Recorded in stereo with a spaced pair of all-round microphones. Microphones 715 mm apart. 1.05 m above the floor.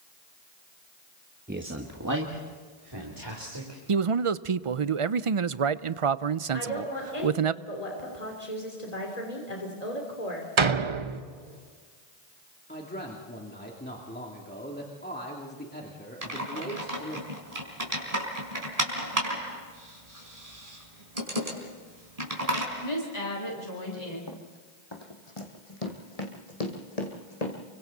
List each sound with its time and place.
1.5 s a man speaking: 10° right (ahead or behind), 1.1 m; by 3.8 s 35° right (ahead or behind), 3.5 m
3.9 s a man speaking: 50° right (ahead or behind), 0.6 m
6.5 s a woman speaking: 60° left (ahead or behind), 3.5 m
10.6 s a door slam: 45° right (ahead or behind), 0.8 m
12.7 s a man speaking: 15° left (ahead or behind), 2.5 m
16.2 s typing on a keyboard: 55° right (ahead or behind), 4.5 m
22.8 s a woman speaking: 70° left (ahead or behind), 9.5 m
24.3 s running footsteps: 30° left (ahead or behind), 2.5 m; by 27.6 s 65° left (ahead or behind), 3.5 m